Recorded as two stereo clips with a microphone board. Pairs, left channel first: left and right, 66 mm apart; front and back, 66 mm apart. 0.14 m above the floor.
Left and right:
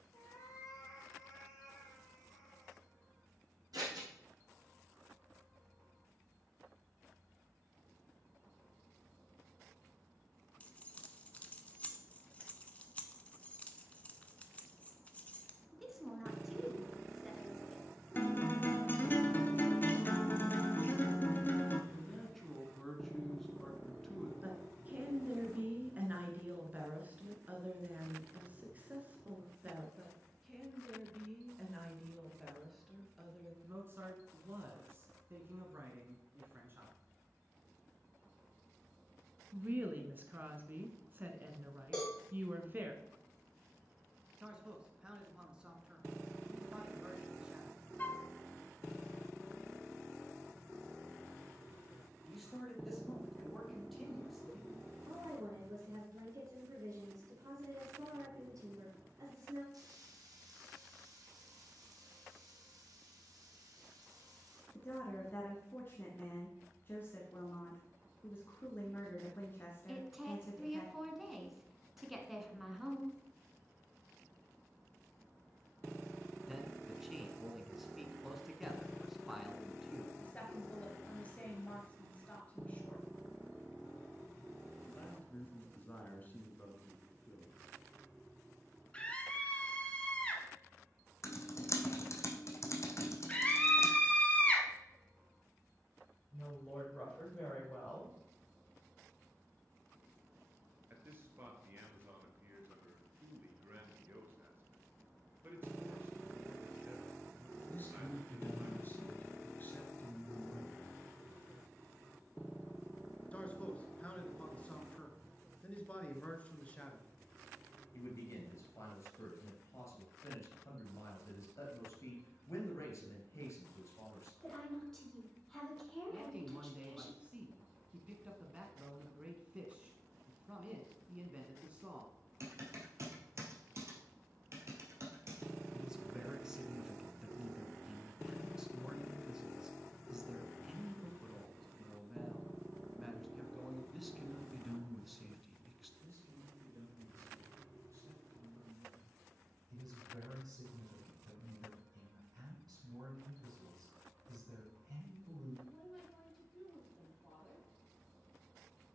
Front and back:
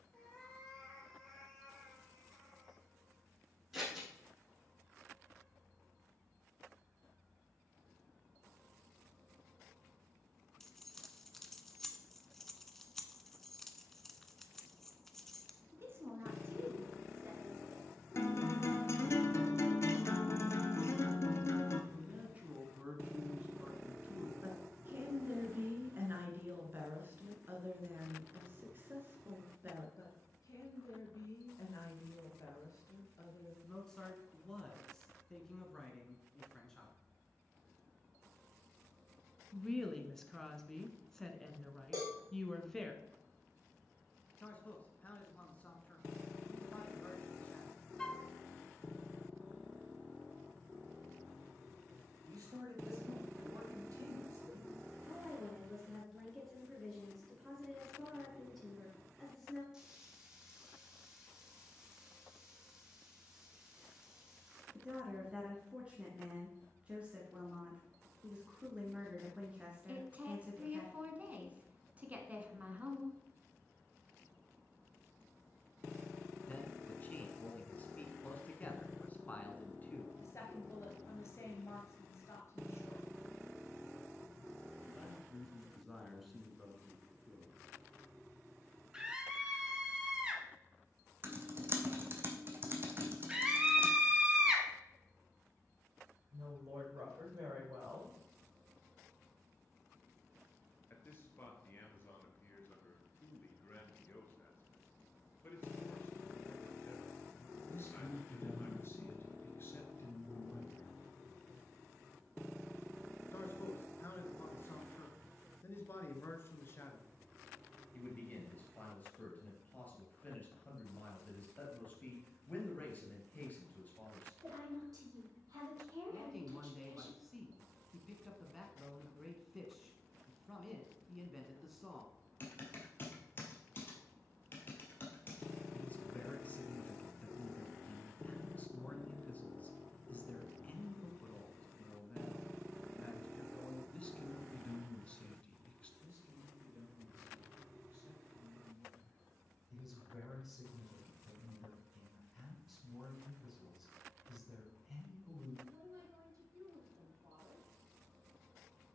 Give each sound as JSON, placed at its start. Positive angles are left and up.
{"t": 0.1, "sound": "a cat meowing", "azimuth_deg": 75, "distance_m": 2.5}
{"t": 3.7, "sound": "scissors", "azimuth_deg": -95, "distance_m": 4.0}
{"t": 10.6, "sound": "keys jangling", "azimuth_deg": 75, "distance_m": 0.7}
{"t": 15.7, "sound": "a woman speaking", "azimuth_deg": -175, "distance_m": 1.8}
{"t": 18.1, "sound": "a guitar", "azimuth_deg": 35, "distance_m": 0.8}
{"t": 21.9, "sound": "a man speaking", "azimuth_deg": 170, "distance_m": 1.7}
{"t": 24.4, "sound": "a woman speaking", "azimuth_deg": -145, "distance_m": 1.8}
{"t": 30.0, "sound": "a woman speaking", "azimuth_deg": -5, "distance_m": 2.0}
{"t": 33.6, "sound": "a man speaking", "azimuth_deg": -75, "distance_m": 1.3}
{"t": 39.5, "sound": "a woman speaking", "azimuth_deg": -75, "distance_m": 1.1}
{"t": 41.9, "sound": "a cowbell", "azimuth_deg": 165, "distance_m": 4.0}
{"t": 44.4, "sound": "a man speaking", "azimuth_deg": -30, "distance_m": 1.4}
{"t": 48.0, "sound": "a flute", "azimuth_deg": 70, "distance_m": 0.6}
{"t": 52.3, "sound": "a man speaking", "azimuth_deg": 175, "distance_m": 3.5}
{"t": 55.0, "sound": "a woman speaking", "azimuth_deg": -85, "distance_m": 3.5}
{"t": 59.7, "sound": "frying", "azimuth_deg": -100, "distance_m": 2.5}
{"t": 64.7, "sound": "a woman speaking", "azimuth_deg": 120, "distance_m": 1.5}
{"t": 69.9, "sound": "a woman speaking", "azimuth_deg": -175, "distance_m": 1.4}
{"t": 76.5, "sound": "a man speaking", "azimuth_deg": -10, "distance_m": 1.2}
{"t": 80.2, "sound": "a woman speaking", "azimuth_deg": 25, "distance_m": 2.5}
{"t": 84.9, "sound": "a man speaking", "azimuth_deg": 95, "distance_m": 1.8}
{"t": 88.9, "sound": "a scream", "azimuth_deg": 130, "distance_m": 1.3}
{"t": 91.2, "sound": "typing on a keyboard", "azimuth_deg": 130, "distance_m": 1.1}
{"t": 93.3, "sound": "a scream", "azimuth_deg": 120, "distance_m": 1.2}
{"t": 96.3, "sound": "a woman speaking", "azimuth_deg": 160, "distance_m": 5.0}
{"t": 100.9, "sound": "a man speaking", "azimuth_deg": -45, "distance_m": 1.9}
{"t": 107.7, "sound": "a man speaking", "azimuth_deg": 35, "distance_m": 1.7}
{"t": 113.3, "sound": "a man speaking", "azimuth_deg": 30, "distance_m": 1.4}
{"t": 117.9, "sound": "a man speaking", "azimuth_deg": 60, "distance_m": 2.5}
{"t": 124.4, "sound": "a woman speaking", "azimuth_deg": 165, "distance_m": 4.5}
{"t": 126.1, "sound": "a man speaking", "azimuth_deg": -100, "distance_m": 1.1}
{"t": 132.4, "sound": "typing on a keyboard", "azimuth_deg": -55, "distance_m": 2.0}
{"t": 135.7, "sound": "a man speaking", "azimuth_deg": -25, "distance_m": 1.2}
{"t": 141.2, "sound": "a man speaking", "azimuth_deg": 5, "distance_m": 1.2}
{"t": 143.9, "sound": "a man speaking", "azimuth_deg": -5, "distance_m": 1.1}
{"t": 146.0, "sound": "a man speaking", "azimuth_deg": -120, "distance_m": 3.5}
{"t": 149.7, "sound": "a man speaking", "azimuth_deg": -90, "distance_m": 5.5}
{"t": 155.6, "sound": "a woman speaking", "azimuth_deg": 170, "distance_m": 3.0}